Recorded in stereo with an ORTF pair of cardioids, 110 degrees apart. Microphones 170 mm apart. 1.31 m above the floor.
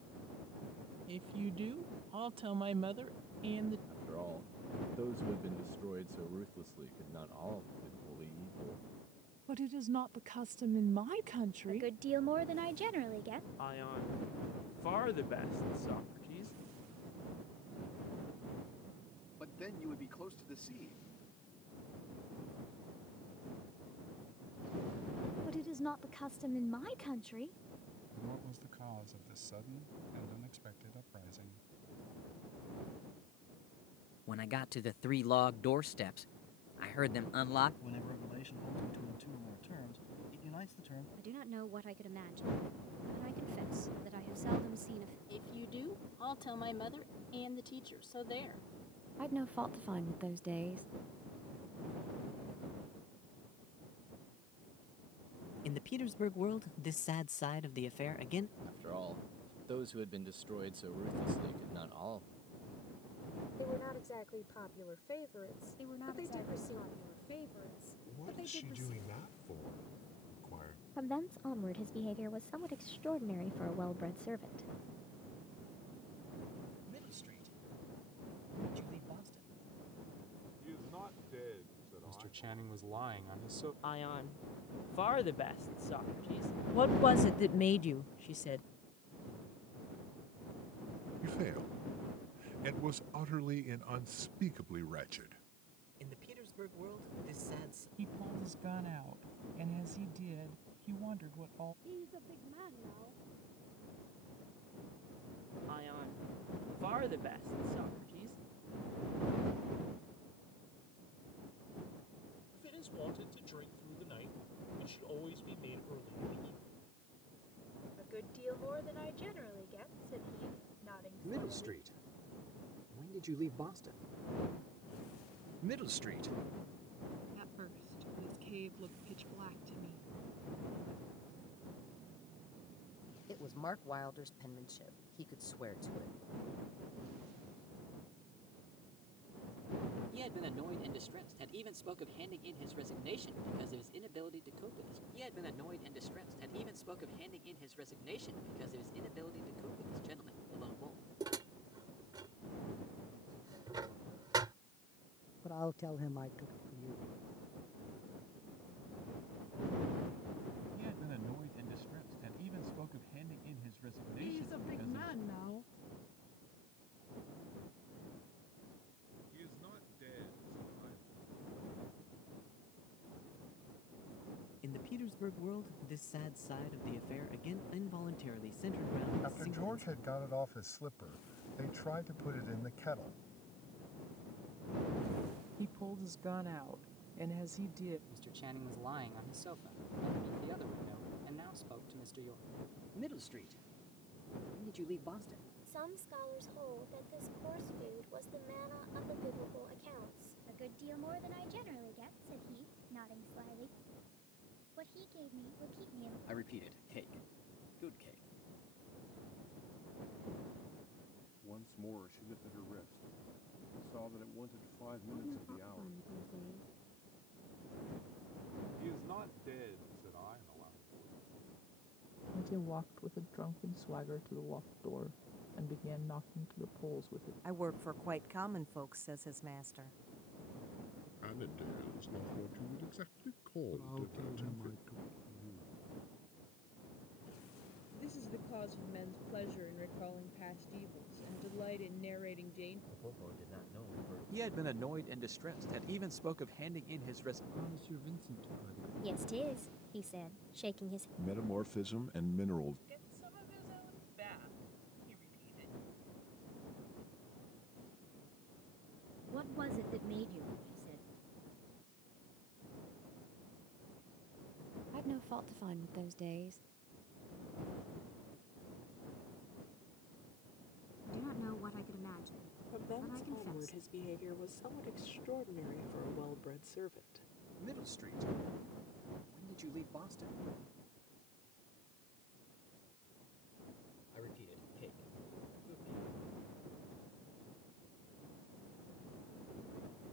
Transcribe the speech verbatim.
If you do, I'll tell my mother and the... After all, those who have been destroyed so ruthlessly could not all have been wholly evil. But it is not the custom in my country. A good deal more than I generally get. Ion, far the best, Socrates. But then you would be close to the sea. But it is not the custom in my country. What was the cause of this sudden and unexpected uprising? When I got to the three log doorsteps, I heard them unlock. When a revelation holds between two or more terms, it unites the term. I do not know what I could imagine, but I confess that I have seldom seen a... If you do, I'll tell my mother and the teacher, so there. I'd no fault to find with those days. In the Petersburg world, this sad side of the affair again... After all, those who had been destroyed so ruthlessly could not all... They were not exactly popular favorites. They were not but they exactly did receive popular favorites. What is she doing that for? Inquired. From thence onward, his behavior was somewhat extraordinary for a well-bred servant. Middle Street. Did you leave Boston? He is not dead, said I. Mister Channing was lying on his sofa. Ion, far the best, Socrates. What was it that made you? She said. You failed. It was utterly and unspeakably wretched. In the Petersburg world, this sad... He pulled his gun out, and as he did, he wondered what all... He's a big man now. Ion, far the best, Socrates. If it is wanted to drink through the night, it should always be made early in the evening. A good deal more than I generally get, said he, nodding. Middle Street. When did you leave Boston? Middle Street. At first, this cave looked pitch black to me. It was Mark Wilder's penmanship. He could swear to it. He had been annoyed and distressed, had even spoke of handing in his resignation because of his inability to cope with his... He had been annoyed and distressed, had even spoke of handing in his resignation because of his inability to cope with his gentleman, the lone wolf. But I'll tell him I took it for you. He had been annoyed and distressed, and even spoke of handing in his resignation. He's a big man now. He is not dead, said I. In the Petersburg world, this sad side of the affair again involuntarily centered around... After George had got it off his slipper, they tried to put it in the kettle. He pulled his gun out, and as he did... Mister Channing was lying on his sofa, underneath the other window, and now spoke to Mister York. Middle Street. When did you leave Boston? Some scholars hold that this coarse food was the manna of the biblical accounts. A good deal more than I generally get, said he, nodding slyly. What he gave me will keep me in... I repeat it, cake. Good cake. Once more she lifted her wrist. Saw that it wanted five minutes of the hour. He is not dead, said I in a loud voice. And he walked with a drunken swagger to the loft door and began knocking to the poles with it. I work for quite common folks, says his master. Annandale is not what you would exactly call diplomatic. This is the cause of men's pleasure in recalling past evils and delight in narrating Jane. Popo did not know her. He had been annoyed and distressed, had even spoke of handing in his resignation. Ah, Monsieur Vincent, yes, 'tis, he said, shaking his head. Metamorphism and mineral. Get some of his own bath, he repeated. What was it that made you? She said. I'd no fault to find with those days. I do not know what I could imagine. From thence onward, his behavior was somewhat extraordinary for a well-bred servant. Middle Street. When did you leave Boston? I repeated, cake. Good cake.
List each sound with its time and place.
1.1 s a woman speaking: 30° right
3.9 s a man speaking: 15° right
9.5 s a woman speaking: 50° right
11.7 s a woman speaking: 55° right
13.6 s a man speaking: 70° left
19.4 s a man speaking: 5° left
25.4 s a woman speaking: 5° left
28.1 s a man speaking: 50° right
34.3 s a man speaking: 65° left
37.8 s a man speaking: 40° left
41.2 s a woman speaking: 55° right
45.3 s a woman speaking: 25° left
49.2 s a woman speaking: 10° right
55.6 s a man speaking: 45° left
58.6 s a man speaking: 30° right
63.6 s a woman speaking: 20° left
65.8 s a woman speaking: 30° left
68.1 s a man speaking: 45° left
71.0 s a woman speaking: 5° left
76.9 s a man speaking: 45° right
80.6 s a man speaking: 5° right
82.0 s a man speaking: 30° right
83.8 s a man speaking: 40° left
86.7 s a woman speaking: 45° left
91.2 s a man speaking: 55° right
96.0 s a man speaking: 65° right
98.0 s a woman speaking: 45° right
101.8 s a woman speaking: 40° right
105.7 s a man speaking: 55° right
112.5 s a man speaking: 30° left
118.0 s a woman speaking: 5° left
121.2 s a man speaking: 20° right
125.6 s a man speaking: 70° right
127.3 s a woman speaking: 40° right
133.3 s a woman speaking: 25° left
140.1 s a man speaking: 35° right
145.1 s a man speaking: straight ahead
151.2 s dishes clattering: 25° right
155.4 s a man speaking: 15° left
160.7 s a man speaking: 60° right
164.2 s a woman speaking: 65° left
169.3 s a man speaking: 60° right
174.6 s a man speaking: 50° left
179.2 s a man speaking: 15° left
185.6 s a woman speaking: 20° right
188.1 s a man speaking: 30° right
192.9 s a man speaking: straight ahead
195.7 s a woman speaking: 50° right
200.5 s a woman speaking: 60° right
206.3 s a man speaking: 65° left
211.4 s a man speaking: 20° left
215.1 s a woman speaking: 10° left
218.8 s a man speaking: 65° right
222.3 s a woman speaking: 20° left
227.4 s a woman speaking: 15° right
231.2 s a man speaking: 50° left
233.7 s a man speaking: 10° left
237.9 s a woman speaking: 40° left
242.9 s a man speaking: 10° left
244.3 s a man speaking: 20° right
247.5 s a man speaking: 30° right
249.0 s a woman speaking: 5° right
251.2 s a man speaking: 5° left
252.9 s a woman speaking: 60° right
259.3 s a woman speaking: 70° right
264.9 s a woman speaking: 50° right
271.1 s a woman speaking: 15° left
272.7 s a woman speaking: 55° left
277.6 s a man speaking: 20° right
284.1 s a man speaking: 40° left